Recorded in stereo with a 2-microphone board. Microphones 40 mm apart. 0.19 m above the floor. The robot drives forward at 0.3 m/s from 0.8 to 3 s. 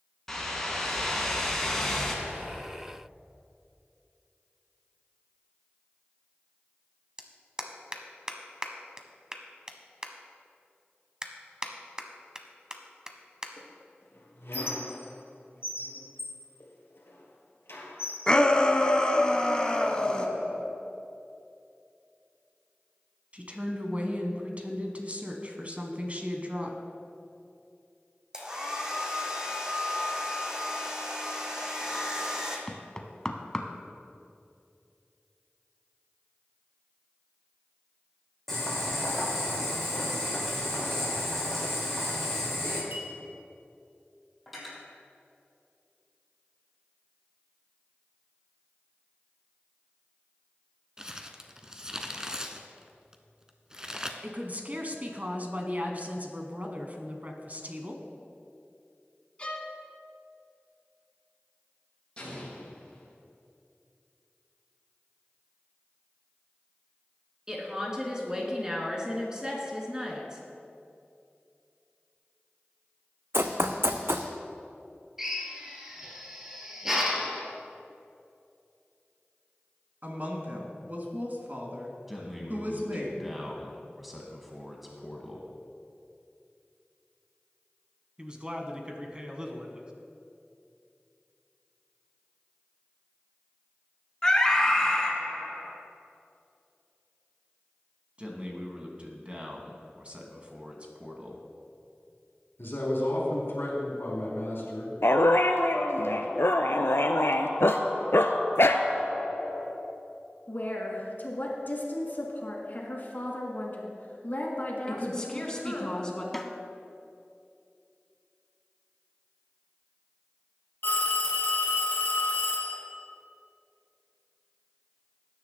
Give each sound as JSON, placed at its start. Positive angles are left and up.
{"t": 0.3, "sound": "a whoosh", "side_deg": 10, "distance_m": 2.0}
{"t": 7.2, "sound": "a clap", "side_deg": -20, "distance_m": 0.9}
{"t": 13.6, "sound": "a squeak", "side_deg": 75, "distance_m": 2.5}
{"t": 18.3, "sound": "a shout", "side_deg": 20, "distance_m": 1.1}
{"t": 23.3, "sound": "a woman speaking", "side_deg": -35, "distance_m": 1.2}
{"t": 28.3, "sound": "a hair dryer", "side_deg": -20, "distance_m": 1.5}
{"t": 32.7, "sound": "knocking", "side_deg": 15, "distance_m": 0.9}
{"t": 38.5, "sound": "boiling", "side_deg": 5, "distance_m": 3.5}
{"t": 42.9, "sound": "a clink", "side_deg": -55, "distance_m": 3.5}
{"t": 44.5, "sound": "cutlery clinking", "side_deg": 0, "distance_m": 4.0}
{"t": 51.0, "sound": "crumpling", "side_deg": -15, "distance_m": 0.8}
{"t": 54.2, "sound": "a woman speaking", "side_deg": -40, "distance_m": 1.2}
{"t": 59.4, "sound": "a violin", "side_deg": 30, "distance_m": 1.8}
{"t": 62.2, "sound": "an explosion", "side_deg": 25, "distance_m": 4.0}
{"t": 67.5, "sound": "a woman speaking", "side_deg": -20, "distance_m": 2.5}
{"t": 73.3, "sound": "running footsteps", "side_deg": -80, "distance_m": 0.9}
{"t": 75.2, "sound": "a drill", "side_deg": -10, "distance_m": 2.5}
{"t": 80.0, "sound": "a woman speaking", "side_deg": -50, "distance_m": 2.0}
{"t": 82.1, "sound": "a man speaking", "side_deg": -5, "distance_m": 1.4}
{"t": 88.2, "sound": "a man speaking", "side_deg": -25, "distance_m": 1.4}
{"t": 94.2, "sound": "a scream", "side_deg": 15, "distance_m": 1.7}
{"t": 98.2, "sound": "a man speaking", "side_deg": -30, "distance_m": 1.7}
{"t": 102.6, "sound": "a man speaking", "side_deg": 70, "distance_m": 4.0}
{"t": 105.0, "sound": "a dog barking", "side_deg": 80, "distance_m": 0.8}
{"t": 110.5, "sound": "a woman speaking", "side_deg": 50, "distance_m": 2.0}
{"t": 114.9, "sound": "a woman speaking", "side_deg": 20, "distance_m": 1.8}
{"t": 116.3, "sound": "a snare drum", "side_deg": 5, "distance_m": 0.6}
{"t": 120.8, "sound": "a phone ringing", "side_deg": 60, "distance_m": 3.0}